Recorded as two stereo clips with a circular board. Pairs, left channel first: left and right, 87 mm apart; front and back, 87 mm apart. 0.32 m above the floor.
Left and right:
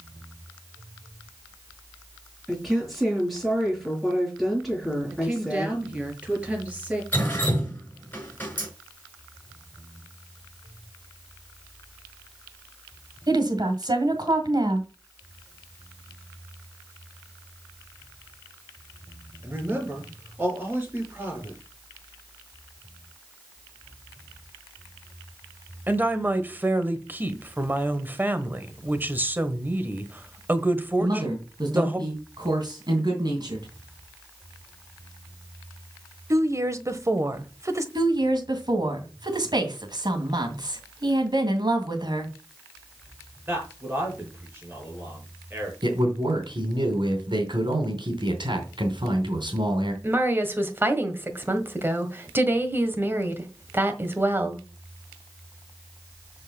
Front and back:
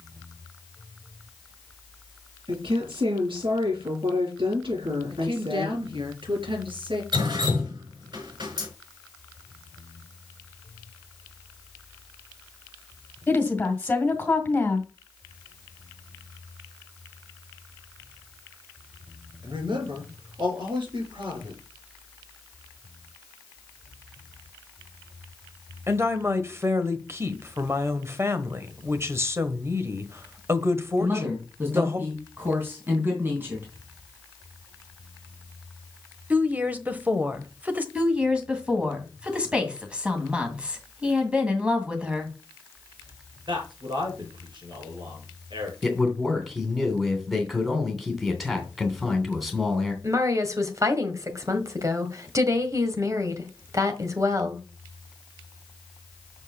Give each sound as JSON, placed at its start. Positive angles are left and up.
{"t": 2.5, "sound": "a woman speaking", "azimuth_deg": -175, "distance_m": 4.5}
{"t": 5.1, "sound": "a woman speaking", "azimuth_deg": -165, "distance_m": 5.0}
{"t": 7.1, "sound": "dripping", "azimuth_deg": 155, "distance_m": 5.0}
{"t": 13.3, "sound": "a woman speaking", "azimuth_deg": -70, "distance_m": 2.0}
{"t": 19.4, "sound": "a man speaking", "azimuth_deg": -155, "distance_m": 5.5}
{"t": 25.9, "sound": "a woman speaking", "azimuth_deg": -140, "distance_m": 1.2}
{"t": 31.0, "sound": "a man speaking", "azimuth_deg": -115, "distance_m": 3.0}
{"t": 36.3, "sound": "a woman speaking", "azimuth_deg": -115, "distance_m": 1.0}
{"t": 38.0, "sound": "a woman speaking", "azimuth_deg": -105, "distance_m": 2.5}
{"t": 43.5, "sound": "a man speaking", "azimuth_deg": -155, "distance_m": 5.0}
{"t": 45.8, "sound": "a man speaking", "azimuth_deg": -90, "distance_m": 3.0}
{"t": 50.0, "sound": "a woman speaking", "azimuth_deg": -145, "distance_m": 1.8}